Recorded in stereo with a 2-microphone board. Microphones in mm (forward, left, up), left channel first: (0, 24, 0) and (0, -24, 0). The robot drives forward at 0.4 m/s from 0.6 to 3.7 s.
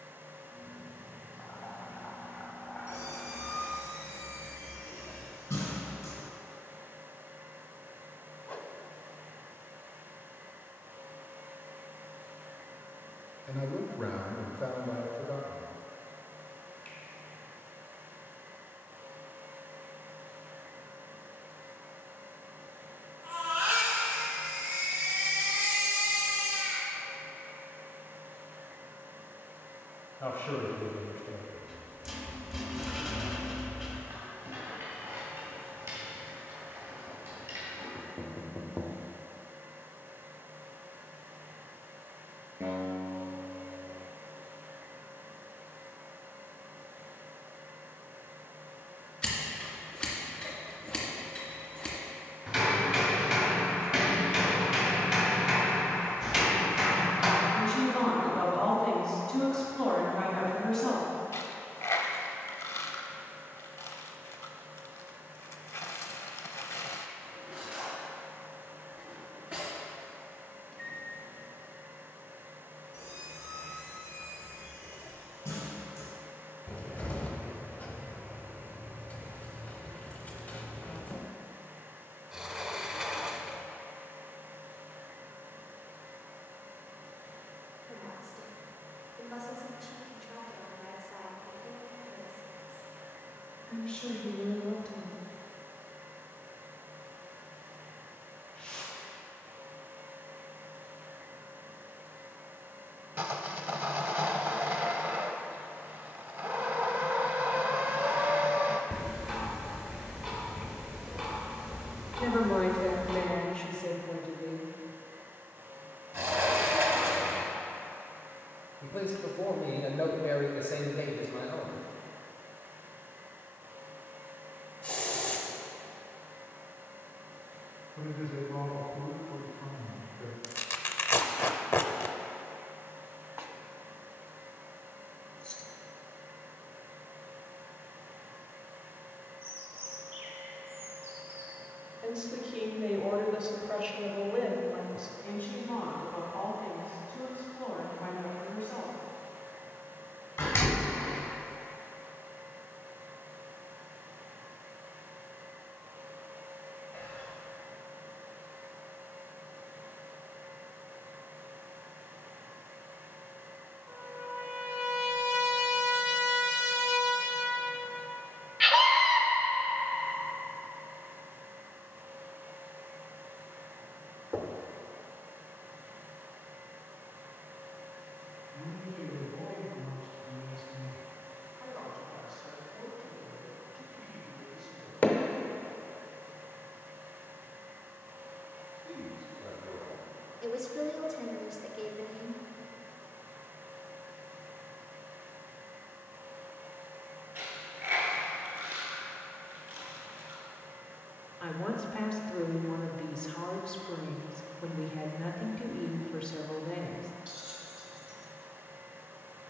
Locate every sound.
1.4 s boiling: 45° left (ahead or behind), 1.6 m; by 3.8 s 30° left (ahead or behind), 2 m
2.9 s a squeak: 80° left, 2.5 m
8.5 s a whoosh: 35° left (ahead or behind), 0.6 m
13.5 s a man speaking: 20° left (ahead or behind), 1.1 m
16.9 s a finger snap: 40° left (ahead or behind), 1.7 m
23.2 s a baby crying: 55° right (ahead or behind), 2.5 m
30.2 s a man speaking: 50° left (ahead or behind), 1.6 m
31.5 s a rattle: 10° right (ahead or behind), 1.3 m
34.1 s a rattle: 65° right (ahead or behind), 3 m
38.0 s knocking: 10° right (ahead or behind), 0.7 m
42.6 s a guitar: 75° right (ahead or behind), 2 m
49.2 s scissors: 20° left (ahead or behind), 1.9 m
52.5 s hammering: 15° right (ahead or behind), 2 m
57.5 s a woman speaking: 15° left (ahead or behind), 2.5 m
61.3 s a dropped coin: 75° left (ahead or behind), 0.7 m
67.2 s cutlery clinking: 25° right (ahead or behind), 2.5 m
70.7 s a microwave: 15° left (ahead or behind), 1.2 m
72.9 s a squeak: 70° left (ahead or behind), 2.5 m
76.7 s a cupboard door: 35° left (ahead or behind), 1.0 m
82.3 s a sliding door: 15° right (ahead or behind), 0.7 m
87.9 s a woman speaking: centre (ahead or behind), 1.2 m
93.7 s a woman speaking: 25° left (ahead or behind), 1.4 m
98.5 s a whoosh: 20° left (ahead or behind), 1.8 m
103.2 s sawing: 50° right (ahead or behind), 0.6 m
108.9 s ticking: 15° right (ahead or behind), 1.7 m
112.2 s a woman speaking: 20° left (ahead or behind), 1.1 m
116.1 s a sliding door: 55° right (ahead or behind), 0.8 m
118.8 s a man speaking: 50° left (ahead or behind), 1.3 m
124.8 s a hiss: 30° left (ahead or behind), 1.0 m
128.0 s a man speaking: 35° left (ahead or behind), 1.6 m
130.4 s tearing paper: 60° left (ahead or behind), 0.5 m
133.4 s a snare drum: 55° right (ahead or behind), 0.6 m
135.4 s keys jangling: 25° left (ahead or behind), 0.6 m
139.4 s a bird: 60° right (ahead or behind), 1.2 m
142.0 s a woman speaking: 20° right (ahead or behind), 1.1 m
145.2 s a woman speaking: 45° left (ahead or behind), 2 m
150.4 s a door slam: 65° left (ahead or behind), 2.5 m
156.9 s whispering: 45° left (ahead or behind), 1.9 m
163.9 s a trumpet: 50° right (ahead or behind), 1.8 m
168.6 s a scream: 5° right (ahead or behind), 1.1 m
174.3 s knocking: 20° right (ahead or behind), 0.8 m
178.5 s a man speaking: centre (ahead or behind), 3 m
181.6 s a man speaking: 10° right (ahead or behind), 2.5 m
185.0 s hammering: 40° left (ahead or behind), 0.8 m
188.8 s a man speaking: 15° right (ahead or behind), 1.8 m
190.4 s a woman speaking: 5° right (ahead or behind), 0.8 m
197.3 s a dropped coin: 55° right (ahead or behind), 1.5 m
201.4 s a woman speaking: 25° left (ahead or behind), 0.8 m
207.3 s a bell: 30° right (ahead or behind), 1.4 m